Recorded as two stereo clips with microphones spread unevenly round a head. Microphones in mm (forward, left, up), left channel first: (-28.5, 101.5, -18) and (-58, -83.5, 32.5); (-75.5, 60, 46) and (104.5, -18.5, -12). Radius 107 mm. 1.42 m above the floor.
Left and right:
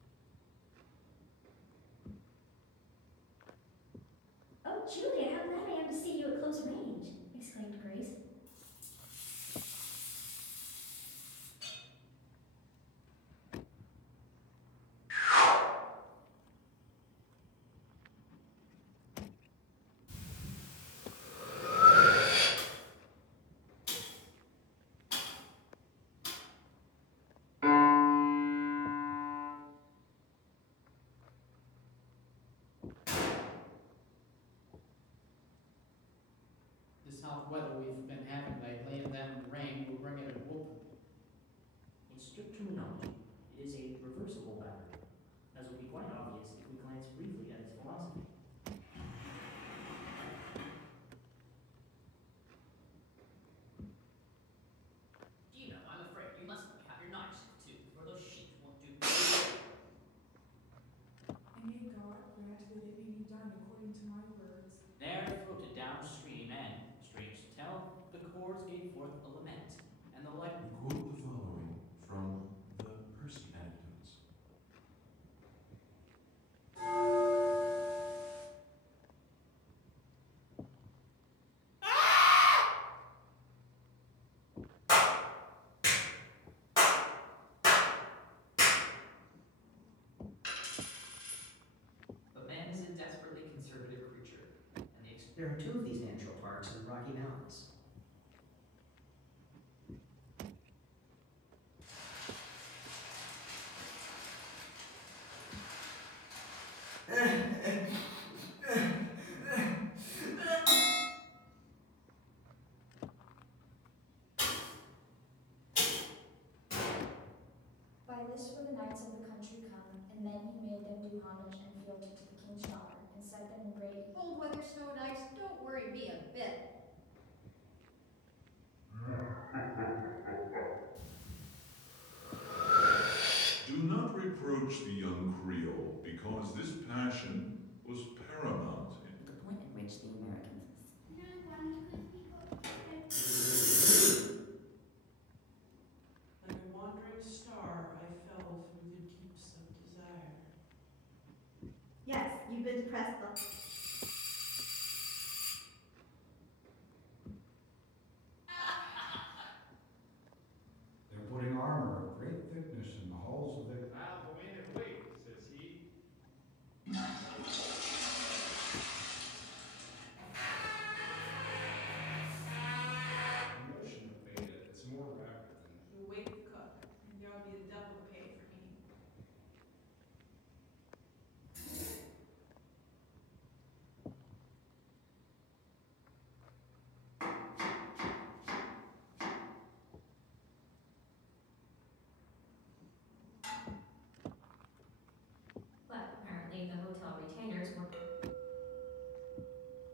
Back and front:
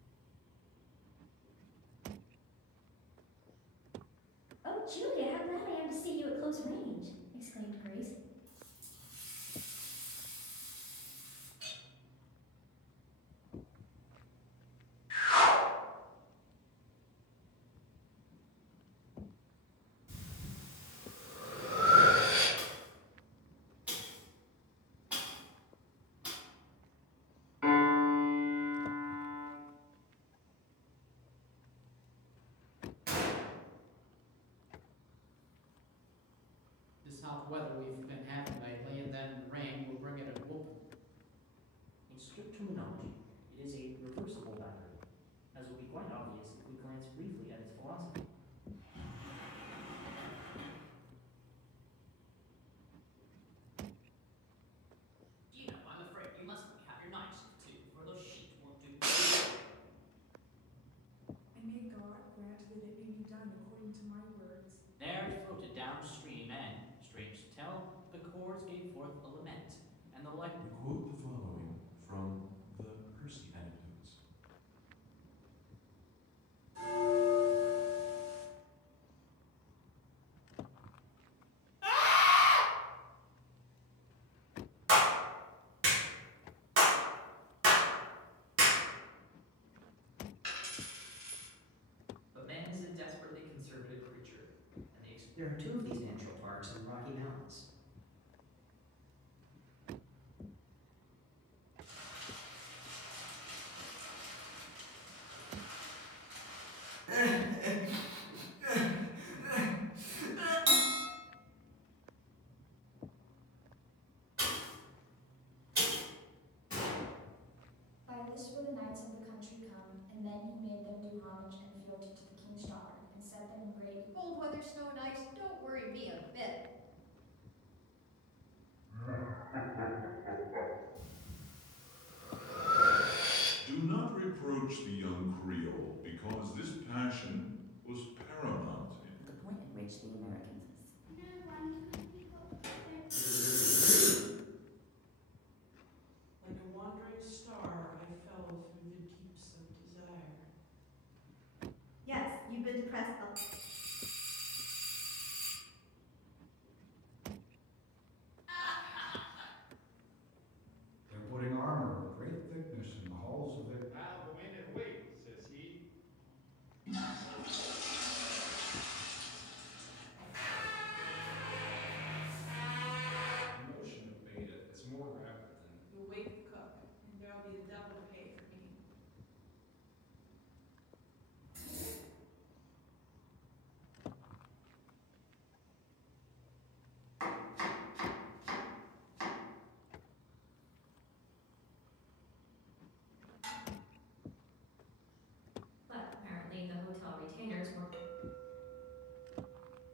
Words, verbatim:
Oh, Julia, how glad I am to see you at close range, exclaimed Grace. Weather we've been having lately, and then rain will bring it open. In strict terminology, it is a reversible battery, as will be quite obvious if we glance briefly at its velocity. Dino, I'm afraid you must have your night shift too, for those sheep won't do. And may God grant that it may be done according to my words. There floated downstream, and strange to tell, the chords gave forth a lament, and the like. We quote the following from the Percy Anecdotes. But man is a desperately conservative creature, and the ex- there are two of these natural parks in the Rocky Mountains. By this were the knights of the country come, and then he made them do homage and fealty to the king's daughter, and set them in great cold weather snow nights. Don't worry me a bit. Do not reproach the young Creole, because this passion was paramount in the point at which the Americans. Like a wandering star, I fell through the deeps of desire. Yes, you've been depressed. They're putting armor of great thickness in the halls of their. Ah, go in and wait, says he. The motion of beta is more rapid than. You wake the cook, and there'll be the double pay for me. But apparently the hotel retainers were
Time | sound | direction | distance
4.6 | a woman speaking | 75° left | 0.8 m
8.5 | a running tap | 60° left | 0.8 m
11.6 | a clink | 5° left | 1.3 m
15.1 | a whoosh | 105° left | 0.9 m
20.1 | breathing | 55° left | 1.0 m
22.6 | a pop | 80° left | 0.9 m
27.6 | a piano | 130° right | 1.0 m
33.1 | a gunshot | 25° left | 0.5 m
37.0 | a man speaking | 20° left | 0.6 m
42.1 | a man speaking | straight ahead | 0.8 m
48.7 | a sliding door | 50° left | 0.7 m
55.5 | a man speaking | 40° right | 0.8 m
59.0 | a drill | 50° right | 0.5 m
61.5 | a woman speaking | 15° left | 0.8 m
65.0 | a man speaking | 55° left | 0.8 m
70.6 | a man speaking | 30° left | 1.6 m
76.8 | a bell | 5° right | 1.1 m
81.8 | a scream | 120° left | 0.7 m
84.9 | a clap | 5° left | 0.8 m
90.4 | a dropped coin | 45° left | 1.8 m
92.3 | a man speaking | straight ahead | 1.4 m
95.4 | a man speaking | 35° left | 1.3 m
101.8 | crumpling | 10° left | 1.5 m
107.1 | crying | 25° right | 0.6 m
110.7 | a bell | straight ahead | 0.8 m
114.4 | a pop | 20° left | 1.6 m
116.7 | a gunshot | 145° left | 1.2 m
118.1 | a woman speaking | 20° right | 1.3 m
124.1 | a woman speaking | 55° right | 0.6 m
128.9 | laughter | 50° left | 1.3 m
130.9 | breathing | 90° left | 0.7 m
133.6 | a man speaking | 105° left | 0.8 m
139.2 | a man speaking | 55° left | 0.6 m
141.0 | a child speaking | 115° left | 1.1 m
143.1 | a zipper | 175° right | 1.1 m
146.4 | a woman speaking | 35° left | 1.5 m
152.1 | a woman speaking | 20° right | 1.0 m
153.4 | a dropped coin | 5° left | 0.9 m
158.5 | laughter | 120° left | 0.7 m
161.1 | a man speaking | 35° left | 1.5 m
163.9 | a man speaking | 25° left | 1.0 m
166.9 | a toilet flushing | 115° left | 1.0 m
170.2 | a squeak | 75° left | 0.8 m
173.5 | a man speaking | 35° left | 1.7 m
175.9 | a woman speaking | 15° left | 1.0 m
181.4 | a zipper | 45° left | 1.5 m
187.2 | chopping | 20° right | 1.2 m
193.4 | dishes clattering | 20° left | 0.7 m
195.9 | a woman speaking | 15° left | 1.4 m
197.9 | a clink | 90° right | 0.6 m